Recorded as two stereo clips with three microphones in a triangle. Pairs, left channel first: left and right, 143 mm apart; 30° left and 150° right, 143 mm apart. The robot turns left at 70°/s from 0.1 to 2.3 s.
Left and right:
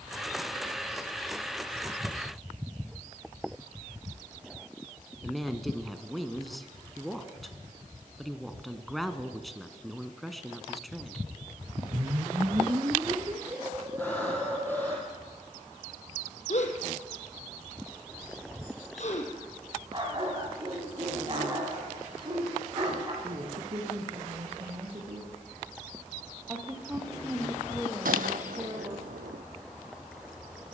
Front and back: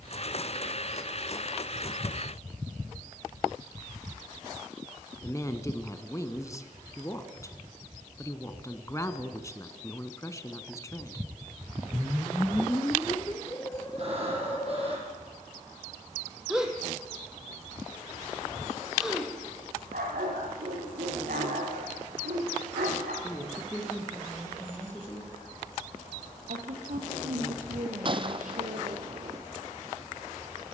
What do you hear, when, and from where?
5.2 s a woman speaking: straight ahead, 1.4 m
11.9 s a whoosh: 30° right, 1.6 m
14.0 s breathing: 170° left, 7 m
16.5 s a gasp: 125° left, 3 m
19.9 s a dog barking: 145° right, 7.5 m
23.2 s a woman speaking: 40° right, 4 m
26.5 s a woman speaking: 165° right, 4.5 m
28.1 s a gunshot: 95° right, 1.0 m